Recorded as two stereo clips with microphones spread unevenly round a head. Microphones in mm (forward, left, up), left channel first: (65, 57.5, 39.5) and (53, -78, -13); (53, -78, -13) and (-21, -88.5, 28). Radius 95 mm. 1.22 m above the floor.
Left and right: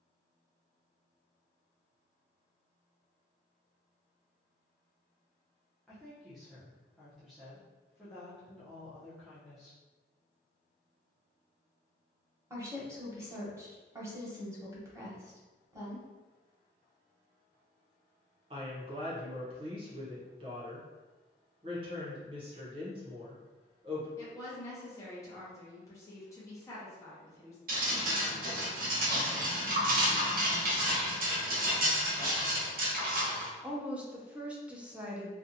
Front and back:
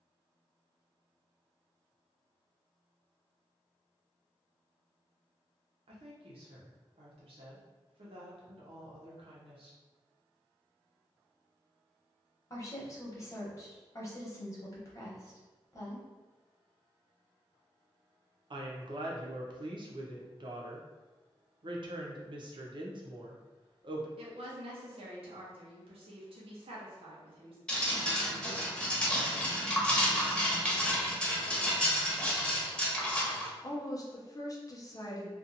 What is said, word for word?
"I thank you, sir," Arthur said, "for that and all other kindness." "Our ships will be searched, our citizens will be pressed, but—" "I am glad you are pleased with it, daughter," returned Mister Dinsmore. Op it was necessary to Arthur, you perceive, to be satisfied with him. Almost the first decided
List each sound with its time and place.
5.9 s a woman speaking: straight behind, 0.8 m
12.5 s a woman speaking: 30° right, 1.2 m
18.5 s a woman speaking: 145° right, 0.7 m
24.2 s a woman speaking: 170° left, 0.7 m
27.7 s dripping: 75° right, 1.0 m
33.6 s a woman speaking: 20° right, 0.7 m